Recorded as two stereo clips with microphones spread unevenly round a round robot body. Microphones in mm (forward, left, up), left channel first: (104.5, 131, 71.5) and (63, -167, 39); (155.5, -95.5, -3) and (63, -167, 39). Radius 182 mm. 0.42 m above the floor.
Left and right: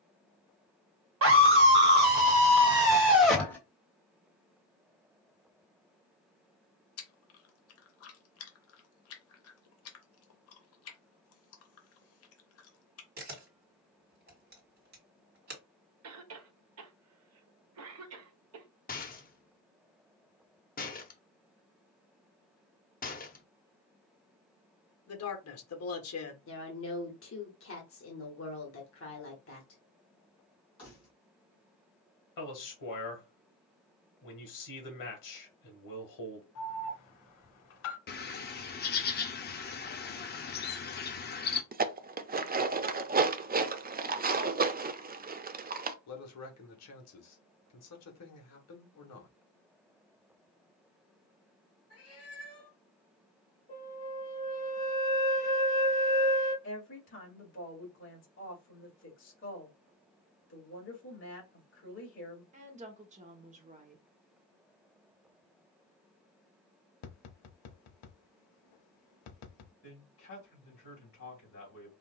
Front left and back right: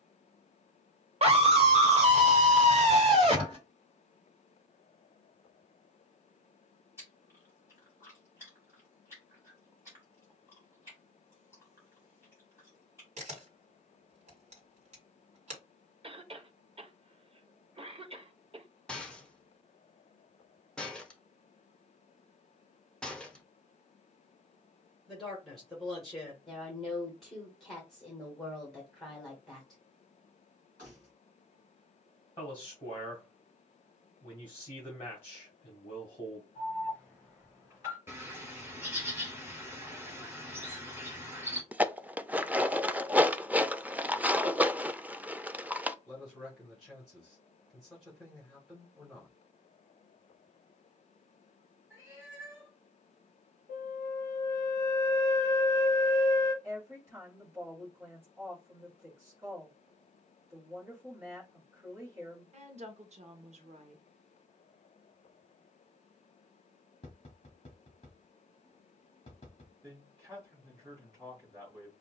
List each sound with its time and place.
1.2 s a scream: 105° right, 2.0 m; by 3.6 s 170° left, 1.7 m
7.0 s chewing: 130° left, 0.6 m
13.2 s a camera shutter: 130° right, 1.9 m
16.0 s a cough: 90° right, 1.3 m
18.9 s a rattle: 45° left, 1.0 m
25.1 s a man speaking: 105° left, 1.3 m
26.5 s a woman speaking: 95° left, 1.4 m
30.8 s keys jangling: 160° left, 2 m
32.4 s a man speaking: 100° left, 1.7 m
36.5 s an alarm: 135° left, 4 m
38.1 s a bird: 125° left, 0.7 m
41.7 s dishes clattering: 50° right, 0.6 m
46.1 s a man speaking: 115° left, 1.4 m
51.9 s a cat meowing: 130° left, 1.7 m
53.7 s a flute: 150° left, 1.3 m
56.6 s a woman speaking: 135° left, 2 m
62.5 s a woman speaking: 140° right, 1.0 m
67.0 s tapping: 95° left, 0.6 m
69.8 s a man speaking: 135° left, 3.5 m